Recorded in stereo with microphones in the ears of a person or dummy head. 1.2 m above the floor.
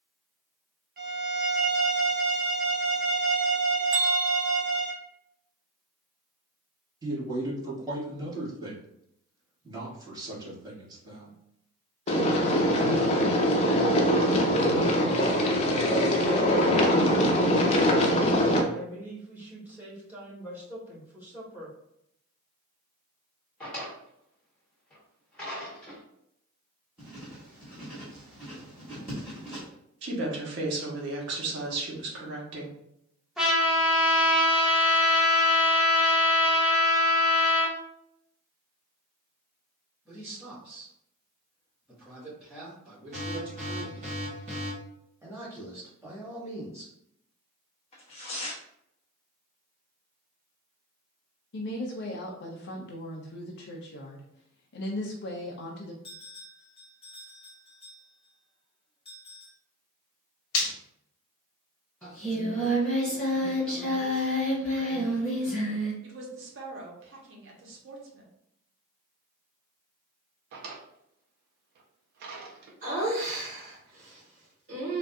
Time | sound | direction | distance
1.0 | a violin | 60° right (ahead or behind) | 1.2 m
3.9 | a bell | 10° right (ahead or behind) | 0.6 m
7.0 | a man speaking | 20° right (ahead or behind) | 1.7 m
12.1 | boiling | 40° left (ahead or behind) | 0.7 m
18.7 | a woman speaking | 10° right (ahead or behind) | 1.7 m
23.6 | a drawer | 5° left (ahead or behind) | 1.1 m
27.0 | writing | 5° right (ahead or behind) | 1.3 m
30.0 | a woman speaking | 60° right (ahead or behind) | 1.0 m
33.4 | a trumpet | 5° right (ahead or behind) | 0.7 m
40.0 | a man speaking | centre (ahead or behind) | 1.8 m
43.1 | an alarm | 40° right (ahead or behind) | 1.4 m
45.2 | a man speaking | 10° right (ahead or behind) | 1.4 m
47.9 | tearing paper | 30° left (ahead or behind) | 0.8 m
51.5 | a woman speaking | 60° left (ahead or behind) | 0.7 m
56.0 | a bell | 25° left (ahead or behind) | 0.7 m
60.5 | frying | 80° left | 0.9 m
62.0 | singing | 5° left (ahead or behind) | 1.9 m
66.0 | a woman speaking | 70° right (ahead or behind) | 1.0 m
70.5 | a drawer | 60° right (ahead or behind) | 0.7 m
72.8 | laughter | 50° right (ahead or behind) | 1.8 m